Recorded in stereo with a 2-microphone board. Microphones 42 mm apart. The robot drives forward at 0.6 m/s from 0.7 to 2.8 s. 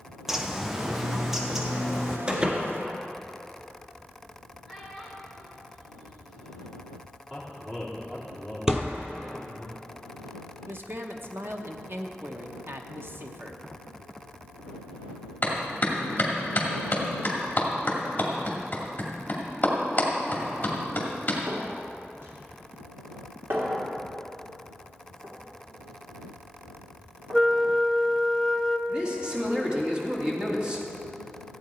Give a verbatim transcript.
Miss Grammett smiled in inquiry at Miss Seaford. This similarity is worthy of notice.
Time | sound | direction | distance
0.3 | a bird | 10° right (ahead or behind) | 0.8 m
2.3 | a door slam | 30° right (ahead or behind) | 1.9 m
4.7 | a child speaking | 5° right (ahead or behind) | 2.5 m
7.3 | a man speaking | 5° right (ahead or behind) | 3 m
8.7 | a thud | 10° right (ahead or behind) | 1.4 m
10.7 | a man speaking | 60° right (ahead or behind) | 0.9 m
15.4 | a clap | 40° left (ahead or behind) | 2 m
21.5 | a clink | 60° right (ahead or behind) | 2 m
27.3 | a flute | 10° right (ahead or behind) | 0.5 m
28.9 | a man speaking | 20° right (ahead or behind) | 2 m